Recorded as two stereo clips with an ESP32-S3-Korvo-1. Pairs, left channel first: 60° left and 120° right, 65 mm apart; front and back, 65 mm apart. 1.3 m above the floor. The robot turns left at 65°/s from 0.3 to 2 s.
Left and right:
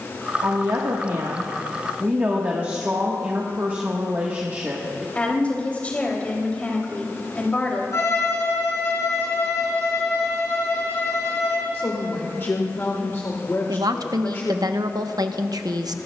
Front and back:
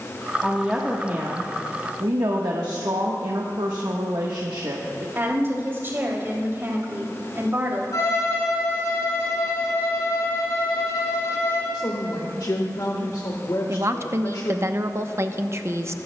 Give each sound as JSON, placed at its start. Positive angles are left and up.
{"t": 0.4, "sound": "a woman speaking", "azimuth_deg": -80, "distance_m": 1.2}
{"t": 5.2, "sound": "a woman speaking", "azimuth_deg": 130, "distance_m": 2.5}
{"t": 7.9, "sound": "a violin", "azimuth_deg": 20, "distance_m": 5.0}
{"t": 11.7, "sound": "a woman speaking", "azimuth_deg": 10, "distance_m": 1.3}
{"t": 13.7, "sound": "a woman speaking", "azimuth_deg": -135, "distance_m": 0.7}